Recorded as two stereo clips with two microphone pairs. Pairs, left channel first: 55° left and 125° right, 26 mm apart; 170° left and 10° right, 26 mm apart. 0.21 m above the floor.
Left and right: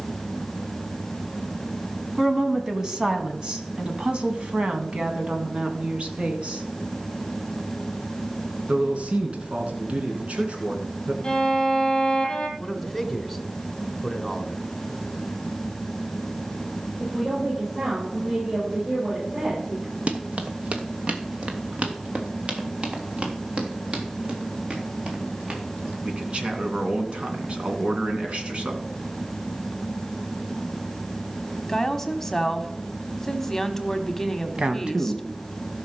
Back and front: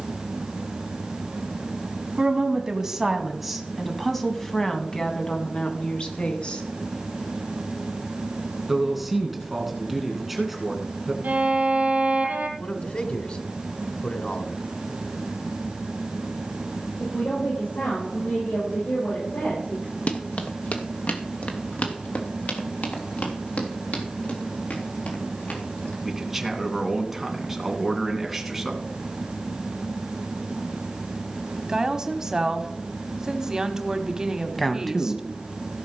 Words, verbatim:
For a moment there was silence, and a puzzled frown gathered on the mountaineer's face. The little seemed to fall to the duty of the churchwarden. But what of the figures? Put in Oliver. If we don't make a sound, we may be able to hear what it says. We can chat over old times. I'll order an extra supper. Giles himself, since the untoward beginning of the Count feast, two.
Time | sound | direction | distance
2.2 | a woman speaking | 60° right | 2 m
8.7 | a man speaking | 95° right | 2.0 m
11.2 | a violin | 5° right | 2 m
12.6 | a man speaking | 150° left | 1.7 m
17.0 | a woman speaking | 175° left | 8.5 m
20.1 | running footsteps | 165° right | 1.6 m
26.0 | a man speaking | 90° right | 2.5 m
31.7 | a woman speaking | straight ahead | 1.3 m
34.6 | a man speaking | 105° right | 1.2 m